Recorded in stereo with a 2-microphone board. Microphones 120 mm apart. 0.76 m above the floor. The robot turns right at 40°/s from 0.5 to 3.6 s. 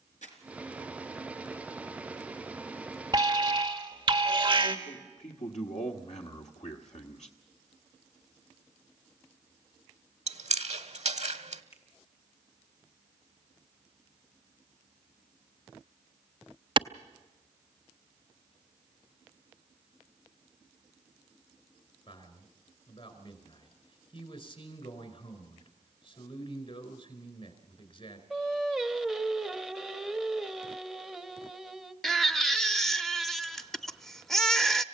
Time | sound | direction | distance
0.2 | crumpling | 85° left | 3.5 m
3.1 | an alarm | 35° right (ahead or behind) | 1.8 m
4.9 | a man speaking | 65° left (ahead or behind) | 1.6 m
10.3 | chewing | 70° right (ahead or behind) | 1.1 m
11.7 | a finger snap | 60° left (ahead or behind) | 3 m
16.8 | a clap | 45° right (ahead or behind) | 0.5 m
22.1 | a man speaking | 55° left (ahead or behind) | 4.5 m
28.3 | singing | centre (ahead or behind) | 0.9 m
32.0 | a baby crying | 5° left (ahead or behind) | 0.6 m